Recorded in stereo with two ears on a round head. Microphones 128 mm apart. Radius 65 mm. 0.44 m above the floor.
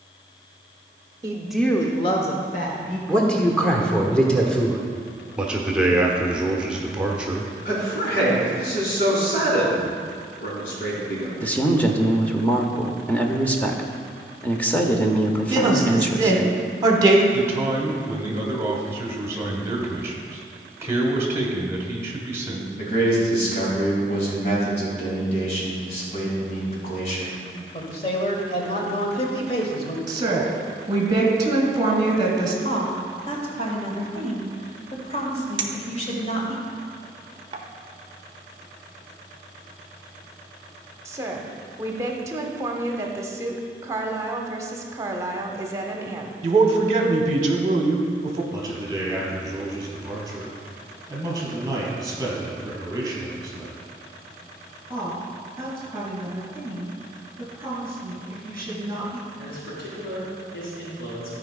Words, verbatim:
He dearly loves a fat What do you cry for, little fool? Much of the day after Georges' departure. But Frank, this is so sudden, remonstrated Leo. This young gentleman was remarkable in every respect, and excited in me a profound Give us interest. This day, our date. The time when the other officers resigned their commissions, care was taken that he should be sent. The greatest discovery was in methods of denudation displayed beneath the glacier. But the sailor had not gone fifty paces when... Sir, we beg to inform you that this... Ah, that's quite another thing. But promise me that you should not be... Sir, we beg to inform you that the suit Carlisle versus Carlisle is at an end. You won't forget me, Peter, will you? Before much of the day after Georges' departure, and much of the night spent in the preparation of this night. Ah, that's quite another thing. But promise me that you should not be... As particular his influence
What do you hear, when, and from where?
1.2 s a woman speaking: 25° right (ahead or behind), 0.8 m; by 3.0 s 65° left (ahead or behind), 1.7 m
3.1 s a man speaking: 5° left (ahead or behind), 1.3 m
5.4 s a man speaking: 10° right (ahead or behind), 1.0 m
7.7 s a man speaking: 70° left (ahead or behind), 3.5 m
11.4 s a man speaking: 10° left (ahead or behind), 0.9 m
15.5 s a man speaking: 30° right (ahead or behind), 1.2 m
17.3 s a man speaking: 20° right (ahead or behind), 1.6 m
22.8 s a man speaking: 50° left (ahead or behind), 3 m
27.7 s a man speaking: 40° left (ahead or behind), 1.5 m
30.1 s a woman speaking: 25° right (ahead or behind), 2.0 m
32.6 s a woman speaking: 45° left (ahead or behind), 2 m
35.6 s a clink: 35° right (ahead or behind), 0.7 m
41.0 s a woman speaking: 20° right (ahead or behind), 1.0 m
46.4 s a man speaking: 35° right (ahead or behind), 1.0 m
48.5 s a man speaking: 20° right (ahead or behind), 3.5 m
54.9 s a woman speaking: 20° right (ahead or behind), 3 m
59.4 s a man speaking: 70° left (ahead or behind), 3.5 m